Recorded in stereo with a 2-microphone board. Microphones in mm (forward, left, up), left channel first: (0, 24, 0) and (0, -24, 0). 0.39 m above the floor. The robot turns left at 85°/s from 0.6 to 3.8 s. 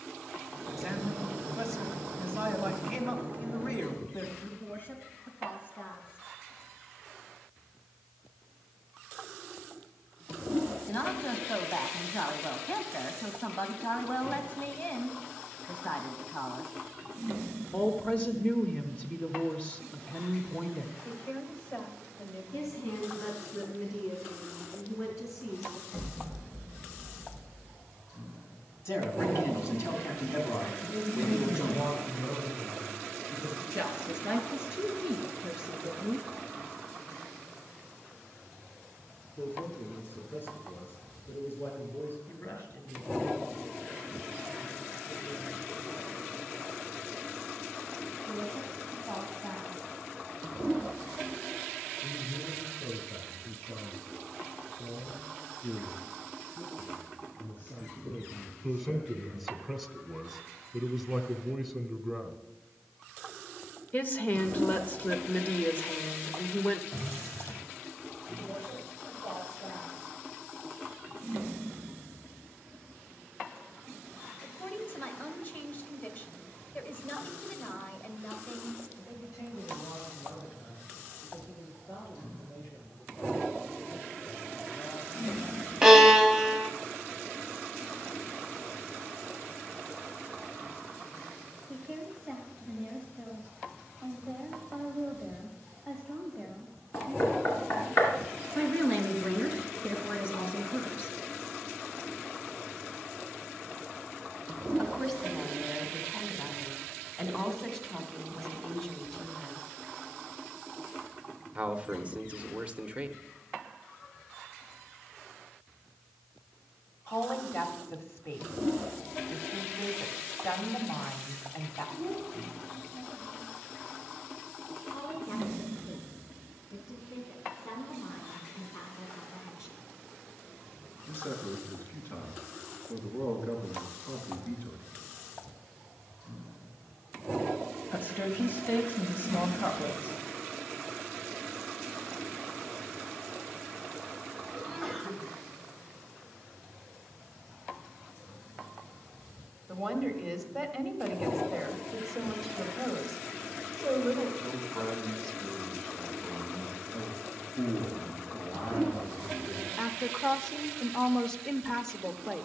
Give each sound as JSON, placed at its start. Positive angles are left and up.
{"t": 0.8, "sound": "a man speaking", "azimuth_deg": 5, "distance_m": 2.0}
{"t": 4.6, "sound": "a woman speaking", "side_deg": 40, "distance_m": 3.0}
{"t": 10.9, "sound": "a woman speaking", "side_deg": 30, "distance_m": 2.0}
{"t": 17.7, "sound": "a woman speaking", "side_deg": 25, "distance_m": 1.0}
{"t": 21.0, "sound": "a woman speaking", "side_deg": 40, "distance_m": 2.0}
{"t": 22.5, "sound": "a woman speaking", "side_deg": 75, "distance_m": 3.0}
{"t": 25.9, "sound": "an explosion", "side_deg": 65, "distance_m": 5.5}
{"t": 28.9, "sound": "a man speaking", "side_deg": 65, "distance_m": 3.0}
{"t": 30.8, "sound": "a man speaking", "side_deg": 65, "distance_m": 6.5}
{"t": 33.7, "sound": "a woman speaking", "side_deg": 50, "distance_m": 4.5}
{"t": 39.4, "sound": "a man speaking", "side_deg": 45, "distance_m": 6.5}
{"t": 42.3, "sound": "a man speaking", "side_deg": 55, "distance_m": 5.5}
{"t": 48.3, "sound": "a woman speaking", "side_deg": 20, "distance_m": 3.5}
{"t": 52.0, "sound": "a man speaking", "side_deg": 45, "distance_m": 4.5}
{"t": 58.6, "sound": "a man speaking", "side_deg": 5, "distance_m": 1.3}
{"t": 63.9, "sound": "a woman speaking", "side_deg": 35, "distance_m": 1.0}
{"t": 66.9, "sound": "a drawer", "side_deg": 60, "distance_m": 5.5}
{"t": 68.4, "sound": "a woman speaking", "side_deg": 70, "distance_m": 8.0}
{"t": 74.4, "sound": "a woman speaking", "side_deg": 35, "distance_m": 1.8}
{"t": 79.0, "sound": "a man speaking", "side_deg": 80, "distance_m": 6.5}
{"t": 85.8, "sound": "a violin", "side_deg": -10, "distance_m": 0.7}
{"t": 91.7, "sound": "a woman speaking", "side_deg": 20, "distance_m": 2.0}
{"t": 96.9, "sound": "knocking", "side_deg": 70, "distance_m": 2.5}
{"t": 98.5, "sound": "a woman speaking", "side_deg": 45, "distance_m": 4.0}
{"t": 104.8, "sound": "a woman speaking", "side_deg": 10, "distance_m": 2.0}
{"t": 111.5, "sound": "a man speaking", "side_deg": -25, "distance_m": 0.9}
{"t": 117.1, "sound": "a woman speaking", "side_deg": 50, "distance_m": 1.7}
{"t": 122.0, "sound": "a child speaking", "side_deg": 70, "distance_m": 7.5}
{"t": 124.9, "sound": "a woman speaking", "side_deg": 65, "distance_m": 4.5}
{"t": 131.1, "sound": "a man speaking", "side_deg": 45, "distance_m": 4.0}
{"t": 137.9, "sound": "a woman speaking", "side_deg": 40, "distance_m": 2.5}
{"t": 144.5, "sound": "a sneeze", "side_deg": 0, "distance_m": 2.5}
{"t": 149.7, "sound": "a woman speaking", "side_deg": 0, "distance_m": 1.9}
{"t": 154.4, "sound": "a man speaking", "side_deg": 15, "distance_m": 2.5}
{"t": 156.9, "sound": "a man speaking", "side_deg": 80, "distance_m": 6.0}
{"t": 159.8, "sound": "a woman speaking", "side_deg": 10, "distance_m": 0.8}